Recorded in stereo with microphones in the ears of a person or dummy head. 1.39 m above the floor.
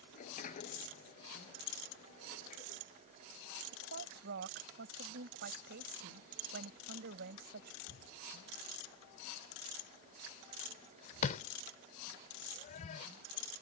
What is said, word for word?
Quartz rock must have been quite tasty when it underwent such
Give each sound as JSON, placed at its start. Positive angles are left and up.
{"t": 0.1, "sound": "a sliding door", "side_deg": 45}
{"t": 3.7, "sound": "a woman speaking", "side_deg": -65}
{"t": 7.9, "sound": "a thud", "side_deg": 45}